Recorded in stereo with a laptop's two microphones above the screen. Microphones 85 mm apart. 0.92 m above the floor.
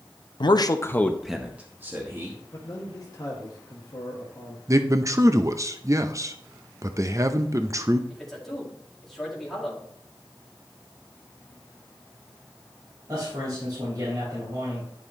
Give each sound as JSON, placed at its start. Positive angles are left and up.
{"t": 0.4, "sound": "a man speaking", "side_deg": 65, "distance_m": 0.6}
{"t": 2.5, "sound": "a man speaking", "side_deg": 50, "distance_m": 1.6}
{"t": 4.7, "sound": "a man speaking", "side_deg": -40, "distance_m": 0.6}
{"t": 8.1, "sound": "a man speaking", "side_deg": 5, "distance_m": 2.0}
{"t": 13.1, "sound": "a man speaking", "side_deg": -45, "distance_m": 4.0}